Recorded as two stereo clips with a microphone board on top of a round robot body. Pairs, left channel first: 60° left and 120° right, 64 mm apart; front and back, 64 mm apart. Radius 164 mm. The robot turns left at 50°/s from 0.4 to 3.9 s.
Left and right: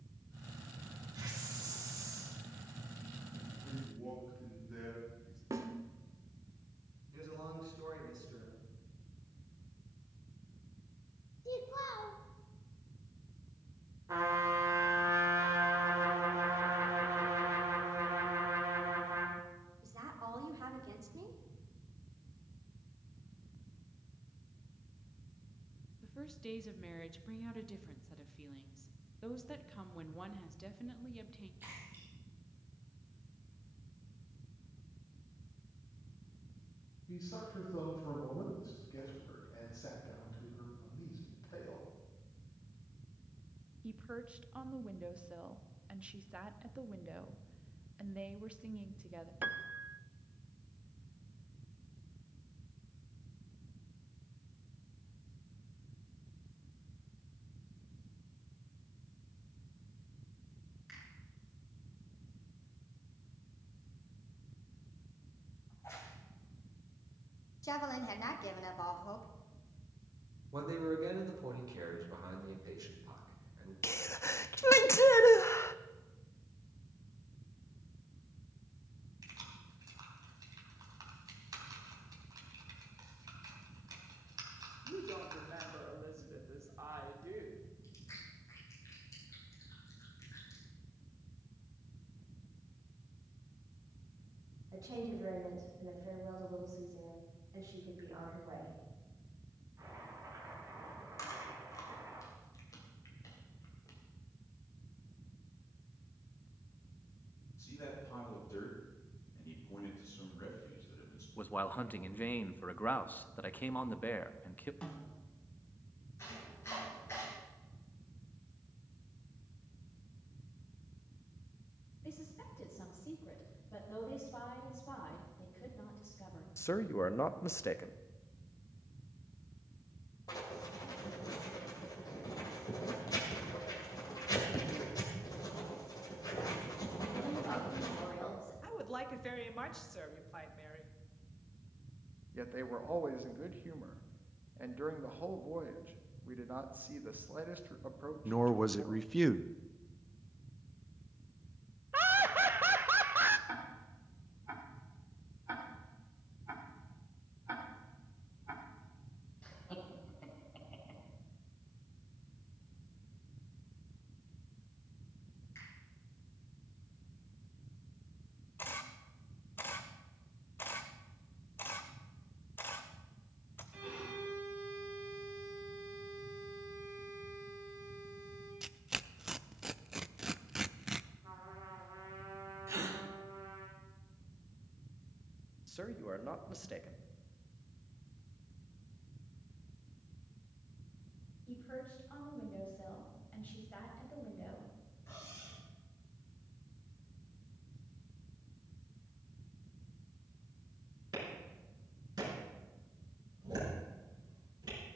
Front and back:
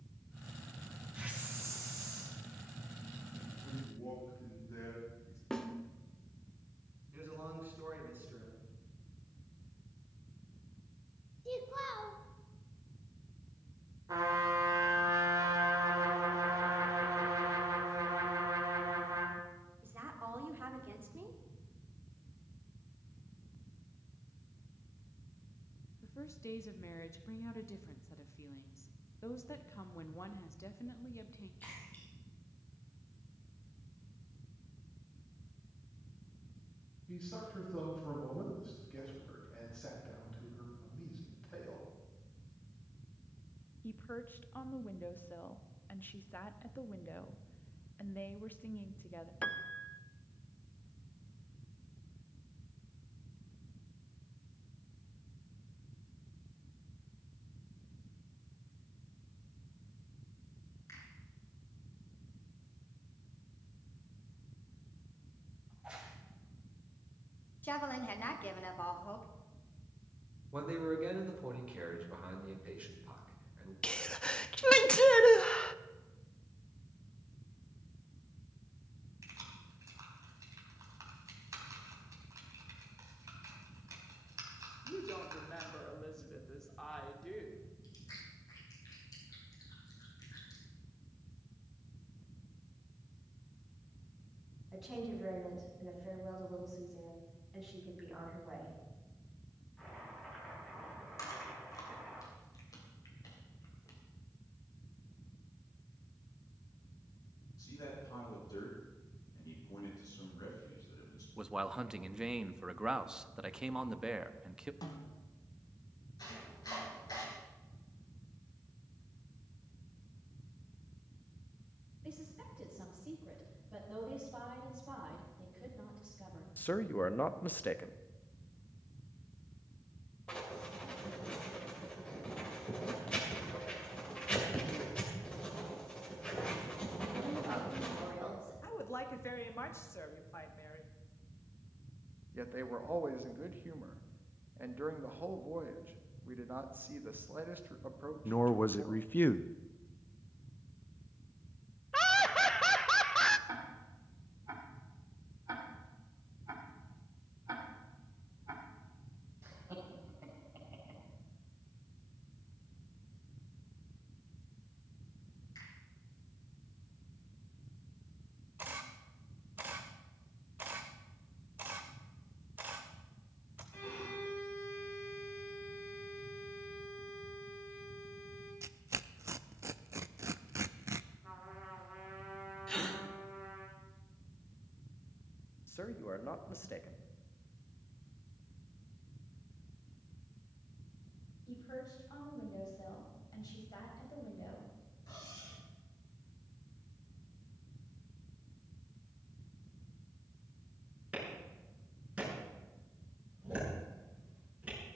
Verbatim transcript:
We walk in there. It was a long story, Miss Strip. Is that all you have against me? The first days of marriage bring out a different set of feelings. Those that come when one has definitely obtained... He sucked her thumb for a moment as if guesswork and sat down to her amazing tale. He perched on the windowsill, and she sat at the window, and they were singing together. Javelin had not given up all hope. When they were again in the pony carriage behind the impatient Puck, and You don't remember Elizabeth as I do. A change of raiment and a farewell to little Suzanne, and she could be on her way. See that pile of dirt? And he pointed to some refuse that had been... was while hunting in vain for a grouse that I came on the bear and killed... They suspected some secret, but though they spied and spied, they could not discover. Sir, you are not mistaken. I would like it very much, sir, replied Mary. Yet they were always in good humor, and during the whole voyage, we did not see the slightest approach. Nor was it refuted. Sir, you are not mistaken. He perched on the windowsill, and she sat at the window.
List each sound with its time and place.
1.1 s a hiss: 105° right, 4 m; by 2.4 s 165° right, 4 m
3.6 s a man speaking: 25° right, 5.5 m; by 5.4 s 35° right, 5.5 m
5.5 s a snare drum: 80° right, 1.1 m
7.1 s a man speaking: 120° right, 6.5 m
11.4 s a child speaking: 85° left, 1.1 m
14.1 s a trumpet: 155° right, 3 m
19.8 s a woman speaking: 125° right, 2 m
26.0 s a woman speaking: 25° right, 1.0 m
31.6 s a splash: 60° right, 4 m
37.1 s a man speaking: 75° left, 4 m
43.8 s a woman speaking: 50° right, 1.0 m
49.4 s a piano: 65° right, 0.8 m
60.9 s a finger snap: 35° right, 7 m
65.7 s a crack: 105° left, 3 m
67.6 s a woman speaking: 55° left, 1.4 m
70.5 s a man speaking: 110° right, 2.5 m
73.8 s a sneeze: 70° left, 0.7 m
79.2 s keys jangling: 140° right, 3 m
84.8 s a woman speaking: 80° right, 1.8 m
87.8 s chewing: 25° left, 4 m
94.7 s a woman speaking: 90° right, 6 m
99.8 s chopping: 75° right, 8 m
101.2 s chewing: 30° left, 3.5 m
107.6 s a man speaking: 15° left, 7 m
111.4 s a man speaking: 110° left, 0.9 m
114.8 s a snare drum: 15° right, 0.5 m
116.2 s chopping: 10° left, 8.5 m
122.0 s a woman speaking: 110° left, 3.5 m
126.6 s a man speaking: 50° left, 0.8 m
130.3 s writing: 75° left, 3 m
137.1 s a woman speaking: 130° left, 2.5 m
138.6 s a woman speaking: 20° right, 1.6 m
142.3 s a man speaking: 155° right, 1.5 m
148.2 s a man speaking: 25° right, 0.6 m
151.9 s laughter: 75° right, 0.8 m
153.5 s ticking: 160° right, 3 m
159.4 s laughter: 130° left, 5 m
165.6 s a finger snap: 15° left, 9 m
168.6 s a camera shutter: 120° left, 0.5 m
173.7 s a violin: 55° right, 4.5 m
178.6 s tearing paper: 160° left, 0.6 m
181.2 s a trumpet: 100° right, 7 m
182.7 s a gasp: 80° right, 1.8 m
185.7 s a man speaking: 35° right, 1.3 m
191.5 s a woman speaking: 5° right, 5 m
195.1 s cutlery clinking: 10° left, 7.5 m
201.1 s a clap: 110° right, 6 m